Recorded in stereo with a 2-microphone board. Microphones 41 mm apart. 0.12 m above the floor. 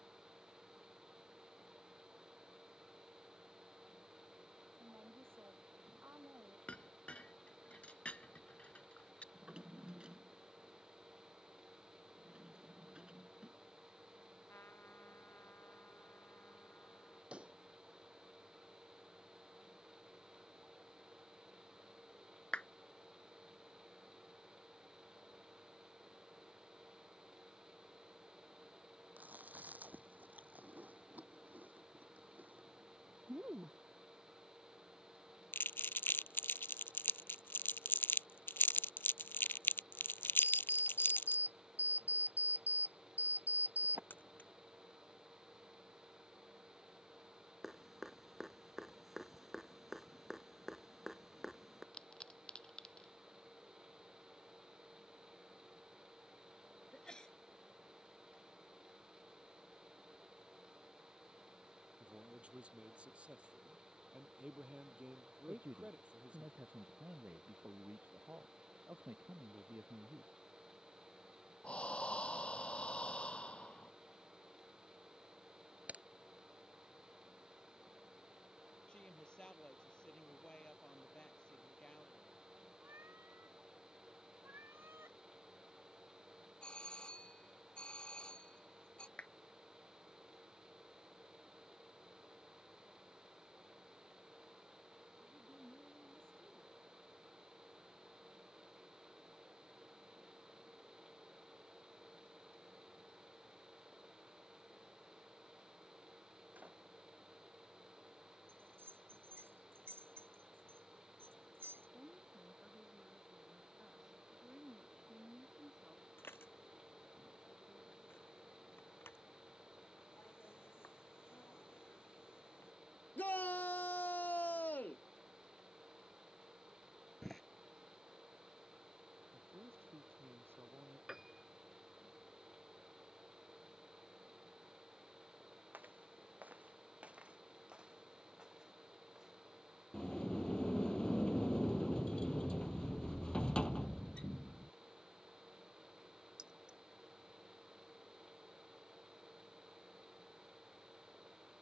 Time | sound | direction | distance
4.8 | a woman speaking | 80° right | ?
6.7 | a clink | 35° left (ahead or behind) | ?
9.3 | a drawer | 25° right (ahead or behind) | ?
14.5 | a trumpet | 80° left | ?
17.3 | a pop | 30° right (ahead or behind) | ?
22.5 | a clap | 30° left (ahead or behind) | ?
29.2 | chewing | 45° right (ahead or behind) | ?
35.5 | crumpling | 70° left (ahead or behind) | ?
40.4 | an alarm clock | 50° right (ahead or behind) | ?
44.1 | keys jangling | 55° left (ahead or behind) | ?
47.6 | dripping | 10° right (ahead or behind) | ?
51.9 | a pop | 25° left (ahead or behind) | ?
56.9 | a sneeze | 20° left (ahead or behind) | ?
62.0 | a man speaking | 35° right (ahead or behind) | ?
65.5 | a man speaking | 50° right (ahead or behind) | ?
71.6 | breathing | 30° left (ahead or behind) | ?
75.9 | a crack | 40° right (ahead or behind) | ?
78.9 | a woman speaking | 25° left (ahead or behind) | ?
82.8 | a cat meowing | 90° right | ?
86.6 | a doorbell | 30° left (ahead or behind) | ?
89.2 | a clap | 35° left (ahead or behind) | ?
95.2 | a woman speaking | 25° left (ahead or behind) | ?
106.5 | a door slam | 45° right (ahead or behind) | ?
108.5 | a bell | 80° right | ?
111.9 | a woman speaking | 15° right (ahead or behind) | ?
116.2 | dishes clattering | 75° left (ahead or behind) | ?
123.2 | a shout | 50° left (ahead or behind) | ?
127.2 | a door slam | 10° left (ahead or behind) | ?
129.3 | a man speaking | 75° right (ahead or behind) | ?
131.1 | a piano | 10° right (ahead or behind) | ?
135.7 | footsteps | 60° right (ahead or behind) | ?
139.9 | a sliding door | 25° left (ahead or behind) | ?
146.4 | keys jangling | 20° right (ahead or behind) | ?